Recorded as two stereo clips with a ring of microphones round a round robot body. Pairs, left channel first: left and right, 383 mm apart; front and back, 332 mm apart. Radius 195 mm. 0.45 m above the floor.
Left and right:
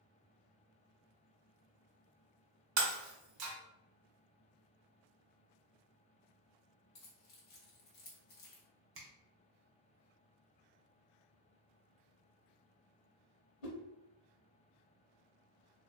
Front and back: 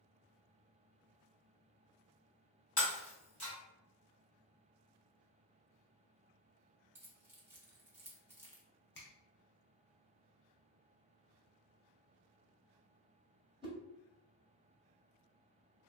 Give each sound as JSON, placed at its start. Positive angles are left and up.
{"t": 2.8, "sound": "breaking glass", "azimuth_deg": -70, "distance_m": 1.2}
{"t": 7.0, "sound": "keys jangling", "azimuth_deg": 105, "distance_m": 0.8}
{"t": 8.9, "sound": "a finger snap", "azimuth_deg": -45, "distance_m": 0.8}
{"t": 13.6, "sound": "a whoosh", "azimuth_deg": 105, "distance_m": 0.8}